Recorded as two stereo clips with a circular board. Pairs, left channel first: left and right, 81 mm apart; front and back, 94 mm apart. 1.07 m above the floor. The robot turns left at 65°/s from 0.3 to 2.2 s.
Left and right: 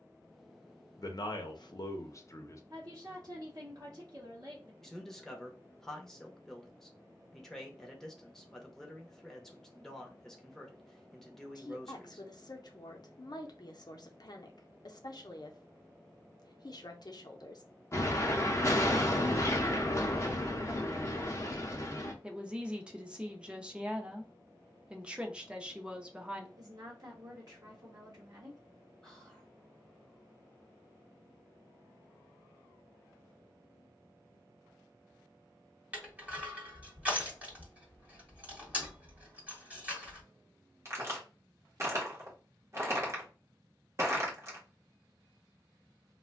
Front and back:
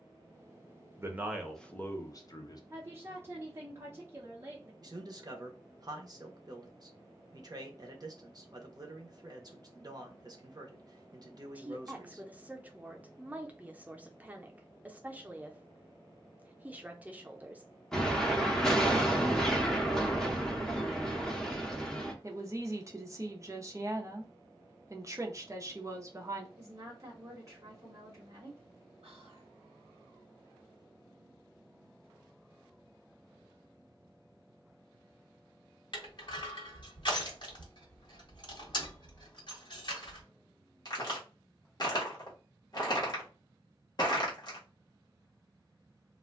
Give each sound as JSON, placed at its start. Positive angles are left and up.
{"t": 1.0, "sound": "a man speaking", "azimuth_deg": 120, "distance_m": 0.6}
{"t": 2.7, "sound": "a woman speaking", "azimuth_deg": -125, "distance_m": 0.7}
{"t": 4.8, "sound": "a man speaking", "azimuth_deg": 175, "distance_m": 0.7}
{"t": 11.6, "sound": "a woman speaking", "azimuth_deg": 110, "distance_m": 0.6}
{"t": 17.9, "sound": "an explosion", "azimuth_deg": 80, "distance_m": 0.7}
{"t": 22.2, "sound": "a woman speaking", "azimuth_deg": -160, "distance_m": 0.6}
{"t": 26.6, "sound": "a woman speaking", "azimuth_deg": -125, "distance_m": 0.9}
{"t": 29.0, "sound": "whispering", "azimuth_deg": -175, "distance_m": 0.8}
{"t": 35.9, "sound": "crushing", "azimuth_deg": -20, "distance_m": 1.4}
{"t": 40.9, "sound": "a crack", "azimuth_deg": -40, "distance_m": 1.2}